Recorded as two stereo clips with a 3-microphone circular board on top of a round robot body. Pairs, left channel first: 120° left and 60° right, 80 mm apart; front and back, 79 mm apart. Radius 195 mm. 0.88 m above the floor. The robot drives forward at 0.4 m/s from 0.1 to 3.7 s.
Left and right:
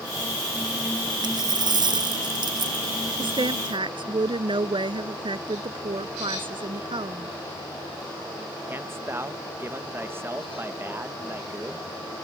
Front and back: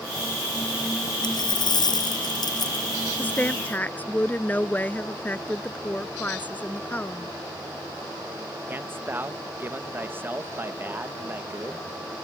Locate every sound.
1.2 s a dropped coin: 30° right; by 2.9 s 35° right
3.2 s a woman speaking: 70° right
8.7 s a man speaking: 115° right